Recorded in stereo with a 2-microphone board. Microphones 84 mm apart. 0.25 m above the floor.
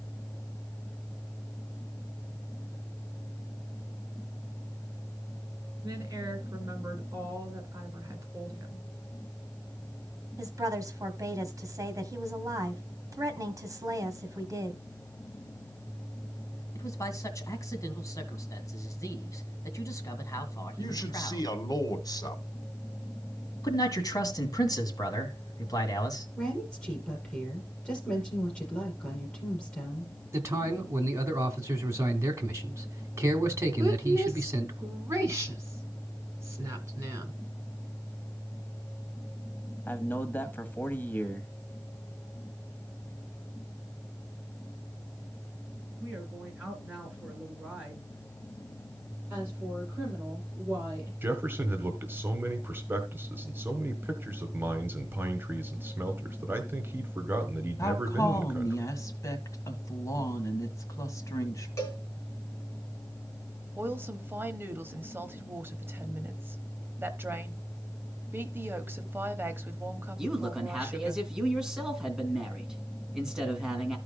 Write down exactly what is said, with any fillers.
Then Eric remembered all that Ivar had told him. His brothers forbade us to say that he was alive, threatening to slay us if we did. It was by such accidental circumstances as these that you discovered how far he was proud. You should see a lord, son. Put not your trust in princes, brother, replied Alice. Ramming's cheap up here. Just mention what you'd like on your tombstone. The time when the other officers resigned their commissions, care was taken Goodness that he should be sent... gracious, snapped Nan. I've known that for forty years. We are going out now for a little ride. As for a criminal, why... Jefferson had looked at so many prospectuses and so many pictures of mines and pine trees and smelters that I think he'd forgotten that he'd How never been in the country. The aspect of the lawn and its clustering... Boil some fine noodles in salted water for ten minutes. That drain. Beat the yolks of five eggs with one cup you of You look unhappy sugar. As if you yourself had been married, instead of having a...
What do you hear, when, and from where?
5.8 s a woman speaking: 35° right (ahead or behind), 3 m
10.4 s a woman speaking: 40° right (ahead or behind), 2.0 m
16.8 s a man speaking: 35° left (ahead or behind), 1.9 m
20.8 s a man speaking: 45° left (ahead or behind), 1.5 m
23.6 s a man speaking: 45° left (ahead or behind), 2 m
26.4 s a woman speaking: 10° left (ahead or behind), 4.5 m
30.3 s a man speaking: 30° right (ahead or behind), 2.0 m
33.8 s a woman speaking: 35° right (ahead or behind), 2.5 m
39.9 s a man speaking: 20° left (ahead or behind), 1.1 m
46.0 s a woman speaking: 10° right (ahead or behind), 4 m
49.3 s a woman speaking: 25° right (ahead or behind), 8.5 m
51.2 s a man speaking: 25° right (ahead or behind), 1.5 m
57.8 s a woman speaking: 35° left (ahead or behind), 1.9 m
61.8 s a cowbell: 30° left (ahead or behind), 2.5 m
63.8 s a woman speaking: 25° right (ahead or behind), 0.9 m
70.2 s a man speaking: 5° right (ahead or behind), 2.5 m